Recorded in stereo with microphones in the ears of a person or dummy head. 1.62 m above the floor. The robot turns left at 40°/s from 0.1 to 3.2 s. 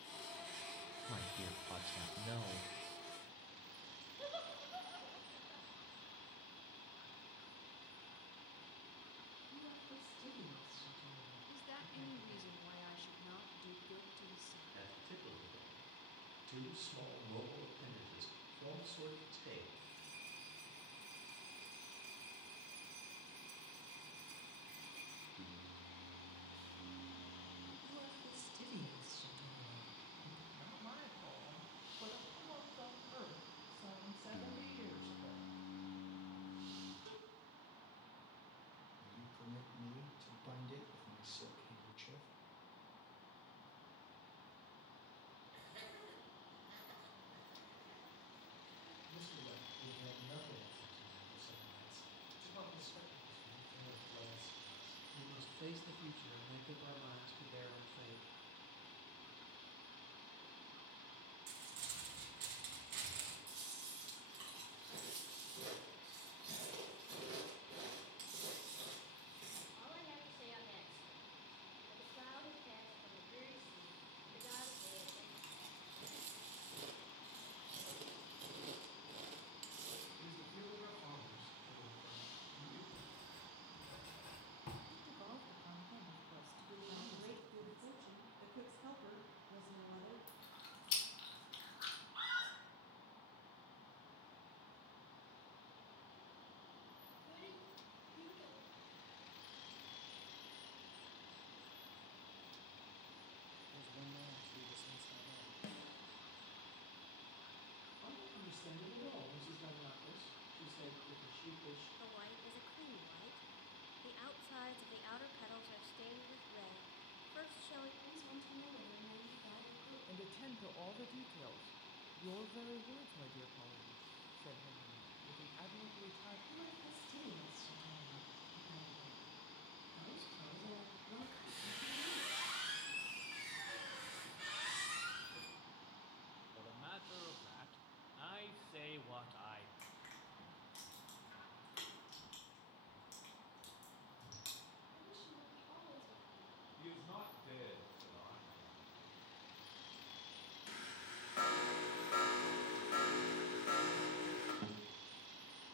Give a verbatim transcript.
My dear Podsnap, no. You are fastidious, Shadowland. Is that any reason why I should not do good to the sun? At the tip of the bow, two small mobile appendages form a sort of tail. You are fastidious, Shadowland. Not my fault, but I walked on Earth some seventy years ago. Will you permit me to bind it with my silk handkerchief? Mister White, we had nothing else to do for seven nights. It's about the spectacles from the fair of glass. We must face the future and make up our minds to their own fate. All I have to say on that is that the cloud has passed from the dreary sea to the God of day. It is the field of our fathers, to do one great good fortune, the cook's helper was no other. Who did you kill? There's one man to do this inside out. I don't understand it at all, Missus Van Lapis. She said with a sheepish... The white is a creamy white. The outsides of the outer petals are stained with red, first showing these ones from the litter and then gathered blue. And attend to all the details. Your very words, my dear Polly, said Henry, with an admirably tied... You are fastidious, Shadowland, replied the Those clothes are well cut. For the matter of that, I say what I... He is not dead, said I.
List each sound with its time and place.
1.1 s a man speaking: 25° left, 0.7 m; by 2.7 s 40° right, 0.7 m
4.2 s laughter: centre (ahead or behind), 1.2 m
9.5 s a woman speaking: centre (ahead or behind), 3 m
11.5 s a woman speaking: 80° left, 0.6 m
14.7 s a man speaking: 65° right (ahead or behind), 1.8 m
19.8 s a bell: 75° right (ahead or behind), 3 m
25.4 s singing: 60° right (ahead or behind), 0.9 m
27.8 s a woman speaking: 50° right (ahead or behind), 1.4 m
30.5 s a woman speaking: 20° right (ahead or behind), 1.4 m
34.3 s singing: 65° left (ahead or behind), 0.5 m
37.0 s a cowbell: 80° right, 2.5 m
39.0 s a man speaking: centre (ahead or behind), 2.5 m
45.5 s laughter: 35° right (ahead or behind), 4 m
49.1 s a man speaking: 55° left (ahead or behind), 3.5 m
55.1 s a man speaking: 45° right (ahead or behind), 1.3 m
61.5 s crumpling: 50° right (ahead or behind), 2.5 m
63.5 s chewing: 30° right (ahead or behind), 2.5 m
69.8 s a woman speaking: 5° left (ahead or behind), 2 m
74.4 s chewing: 35° right (ahead or behind), 0.9 m
80.2 s a man speaking: 30° left (ahead or behind), 4 m
82.9 s writing: 50° left (ahead or behind), 3 m
84.9 s a woman speaking: 30° right (ahead or behind), 0.9 m
86.9 s a woman speaking: 60° right (ahead or behind), 1.0 m
90.3 s chewing: 55° left (ahead or behind), 2.5 m
92.1 s a scream: 25° right (ahead or behind), 3.5 m
97.2 s a child speaking: 35° left (ahead or behind), 3 m
103.7 s a man speaking: 25° right (ahead or behind), 0.6 m
105.6 s a snare drum: 50° left (ahead or behind), 0.8 m
108.0 s a woman speaking: 50° left (ahead or behind), 4 m
112.0 s a woman speaking: 70° left (ahead or behind), 0.6 m
118.0 s a woman speaking: 75° left (ahead or behind), 1.5 m
120.1 s a woman speaking: 10° left (ahead or behind), 0.5 m
126.5 s a woman speaking: 90° left, 3 m
131.2 s a squeak: centre (ahead or behind), 1.4 m
136.6 s a man speaking: 5° right (ahead or behind), 0.7 m
139.8 s crushing: 30° left (ahead or behind), 1.8 m
144.9 s a woman speaking: 35° right (ahead or behind), 3 m
146.8 s a man speaking: 25° left (ahead or behind), 1.5 m
150.7 s a chime: 45° left (ahead or behind), 1.7 m
154.6 s a guitar: 40° right (ahead or behind), 0.7 m